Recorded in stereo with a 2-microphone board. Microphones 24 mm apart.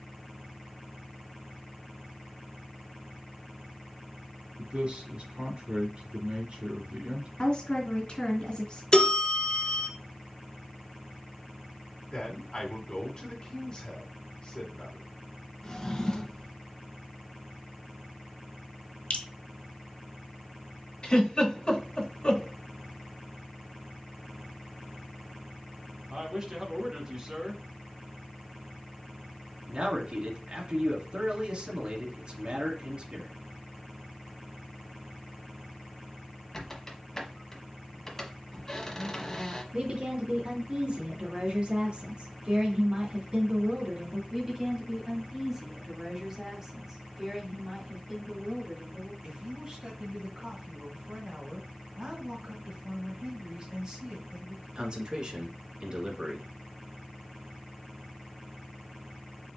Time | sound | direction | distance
4.6 | a man speaking | 50° right (ahead or behind) | 2.5 m
7.4 | a woman speaking | 45° left (ahead or behind) | 2.5 m
8.9 | a bell | 45° left (ahead or behind) | 2 m
12.1 | a man speaking | 40° left (ahead or behind) | 2 m
15.6 | a drawer | 25° left (ahead or behind) | 1.1 m
19.1 | dripping | 85° left | 1.2 m
21.0 | a giggle | 35° left (ahead or behind) | 1.8 m
26.1 | a man speaking | 25° right (ahead or behind) | 1.7 m
29.7 | a man speaking | 50° right (ahead or behind) | 1.5 m
36.5 | a squeak | 20° left (ahead or behind) | 1.1 m
39.7 | a woman speaking | 50° right (ahead or behind) | 2.5 m
44.3 | a woman speaking | 20° right (ahead or behind) | 1.6 m
49.2 | a man speaking | 35° right (ahead or behind) | 2 m
54.8 | a man speaking | 40° right (ahead or behind) | 1.7 m